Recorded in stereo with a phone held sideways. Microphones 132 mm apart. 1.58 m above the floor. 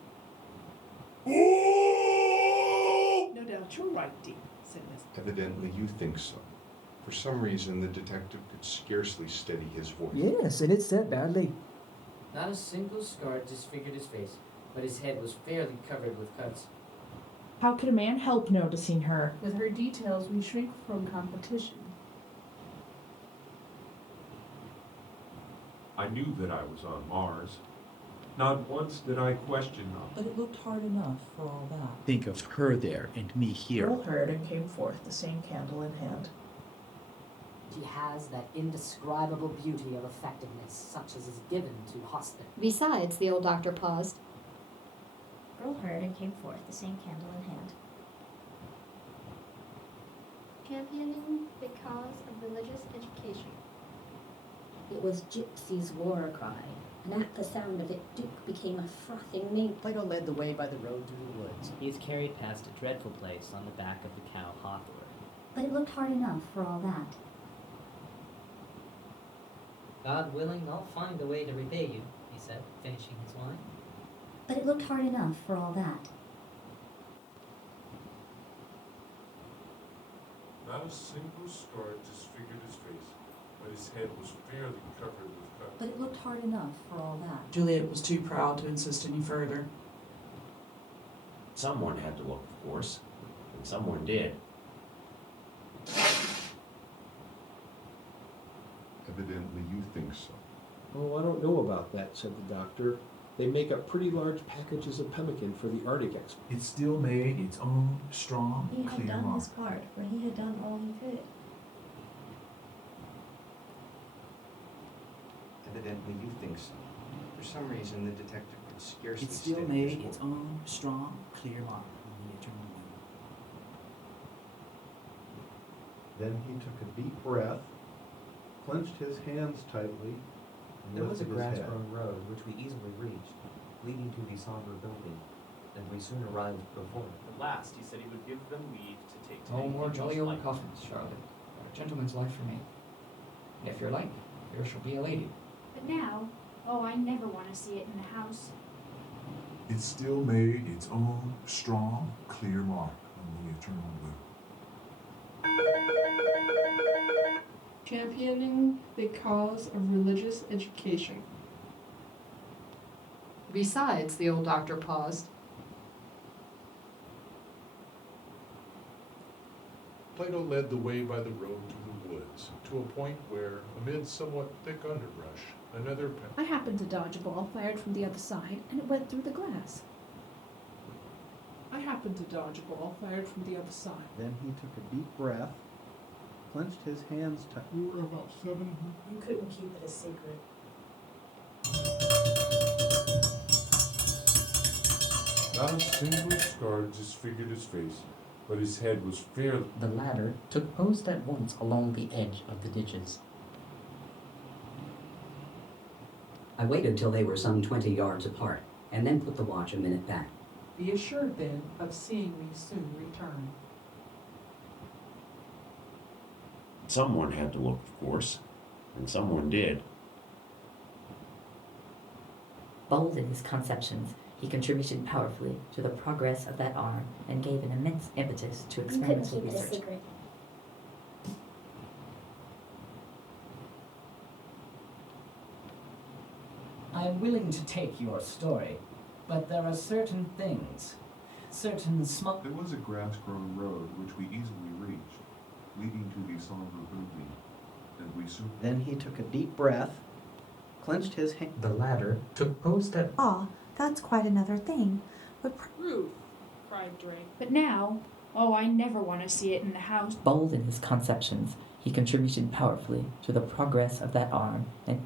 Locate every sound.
1.3 s a scream: 45° left (ahead or behind), 2 m
3.3 s a woman speaking: 75° left (ahead or behind), 0.9 m
5.1 s a man speaking: 45° right (ahead or behind), 1.3 m
10.1 s a man speaking: 30° left (ahead or behind), 0.5 m
12.3 s a man speaking: 35° right (ahead or behind), 2.5 m
17.6 s a woman speaking: 55° left (ahead or behind), 0.5 m
19.4 s a woman speaking: 25° right (ahead or behind), 1.6 m
26.0 s a man speaking: 45° right (ahead or behind), 2.5 m
30.1 s a woman speaking: 45° right (ahead or behind), 0.7 m
32.1 s a man speaking: 5° left (ahead or behind), 0.5 m
33.8 s a woman speaking: 20° right (ahead or behind), 1.2 m
37.7 s a man speaking: 30° right (ahead or behind), 2.5 m
42.6 s a woman speaking: 45° right (ahead or behind), 0.6 m
45.6 s a woman speaking: centre (ahead or behind), 1.4 m
50.6 s a woman speaking: 5° left (ahead or behind), 1.4 m
54.9 s a woman speaking: 30° left (ahead or behind), 0.9 m
59.8 s a man speaking: 25° left (ahead or behind), 0.8 m
61.8 s a man speaking: 40° left (ahead or behind), 0.6 m
65.5 s a woman speaking: 15° left (ahead or behind), 1.7 m
70.0 s a man speaking: 60° left (ahead or behind), 1.6 m
74.5 s a woman speaking: 75° left (ahead or behind), 1.5 m
80.6 s a man speaking: 25° left (ahead or behind), 2 m
85.8 s a woman speaking: 35° right (ahead or behind), 1.3 m
87.5 s a woman speaking: 25° left (ahead or behind), 1.8 m
91.6 s a man speaking: 50° right (ahead or behind), 1.8 m
95.9 s a whoosh: 30° left (ahead or behind), 2 m
99.0 s a man speaking: 10° right (ahead or behind), 2.5 m
100.9 s a man speaking: 45° left (ahead or behind), 0.6 m
106.5 s a man speaking: 10° left (ahead or behind), 1.2 m
108.7 s a woman speaking: 65° right (ahead or behind), 1.2 m
115.6 s a man speaking: 25° left (ahead or behind), 2.5 m
119.2 s a man speaking: 55° right (ahead or behind), 0.9 m
126.2 s a man speaking: 15° left (ahead or behind), 1.2 m
130.9 s a man speaking: 30° left (ahead or behind), 1.8 m
137.3 s a man speaking: 25° left (ahead or behind), 1.9 m
139.5 s a man speaking: 45° right (ahead or behind), 1.8 m
145.7 s a woman speaking: 65° left (ahead or behind), 1.2 m
149.7 s a man speaking: 25° left (ahead or behind), 1.2 m
155.4 s a phone ringing: 55° left (ahead or behind), 2 m
157.9 s a woman speaking: 70° right (ahead or behind), 1.3 m
163.5 s a woman speaking: 5° right (ahead or behind), 1.3 m
170.2 s a man speaking: 5° right (ahead or behind), 1.5 m
176.4 s a woman speaking: 25° right (ahead or behind), 0.6 m
181.7 s a woman speaking: 50° right (ahead or behind), 2 m
184.2 s a man speaking: 25° right (ahead or behind), 0.5 m
187.7 s a man speaking: 80° left, 1.4 m
189.0 s a woman speaking: 20° right (ahead or behind), 2.5 m
191.6 s tapping: 35° right (ahead or behind), 3 m
195.5 s a man speaking: 15° right (ahead or behind), 0.9 m
199.8 s a man speaking: 35° left (ahead or behind), 0.9 m
206.6 s a man speaking: 50° left (ahead or behind), 1.9 m
210.8 s a woman speaking: 20° right (ahead or behind), 2.5 m
216.9 s a man speaking: 75° left (ahead or behind), 0.7 m
222.9 s a man speaking: 50° right (ahead or behind), 1.1 m
228.9 s a woman speaking: 50° left (ahead or behind), 1.7 m
231.2 s a snare drum: 20° right (ahead or behind), 2.5 m
236.9 s a man speaking: 50° right (ahead or behind), 2.5 m
242.4 s a man speaking: 15° left (ahead or behind), 2.0 m
248.6 s a man speaking: 5° left (ahead or behind), 0.8 m
251.6 s a man speaking: 25° left (ahead or behind), 1.5 m
253.2 s a woman speaking: 25° left (ahead or behind), 0.6 m
255.8 s a woman speaking: 45° left (ahead or behind), 0.8 m
257.4 s a woman speaking: 70° left (ahead or behind), 0.7 m
260.2 s a man speaking: 45° right (ahead or behind), 0.6 m